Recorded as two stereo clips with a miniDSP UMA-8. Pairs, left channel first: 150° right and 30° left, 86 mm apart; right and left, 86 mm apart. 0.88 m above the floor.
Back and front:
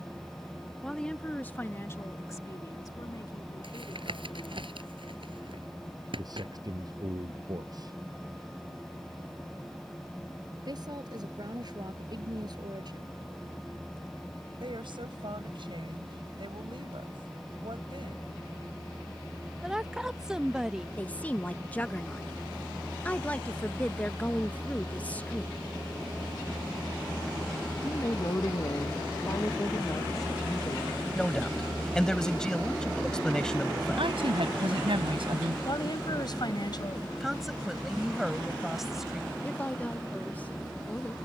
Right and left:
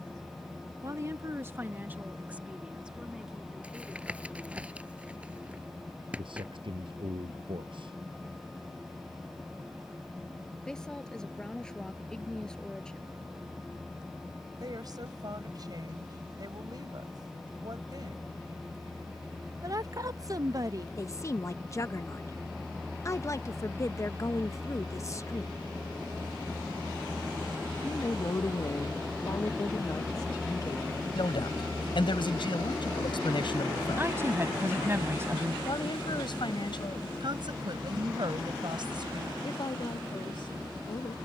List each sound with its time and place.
0.8 s a woman speaking: 130° left; by 4.6 s straight behind
3.6 s tapping: 15° left
6.2 s a man speaking: 70° left
10.7 s a woman speaking: 5° right
14.6 s a woman speaking: 50° left
19.6 s a woman speaking: 110° left
21.0 s a woman speaking: 90° right
27.8 s a woman speaking: 115° right
31.1 s a man speaking: 65° right
34.0 s a woman speaking: 30° left
35.6 s a woman speaking: 115° right
37.2 s a woman speaking: 120° left
39.4 s a woman speaking: 80° right